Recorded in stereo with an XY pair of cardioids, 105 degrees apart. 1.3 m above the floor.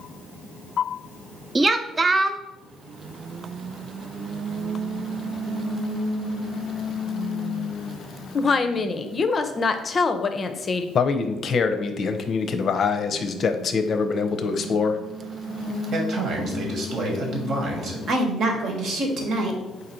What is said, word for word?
やったー! Why, Minnie, you must not tell what Aunt Sadie... Bobby didn't care to meet the uncommunicative eyes whose depths he had never been able to explore. At times, they displayed a divine... I am not going to shoot tonight.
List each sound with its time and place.
1.6 s a woman speaking: 30° right, 0.5 m
8.3 s a woman speaking: 35° left, 0.5 m
10.9 s a man speaking: 50° left, 0.6 m
15.9 s a man speaking: 70° right, 1.3 m
18.1 s a woman speaking: 65° right, 1.1 m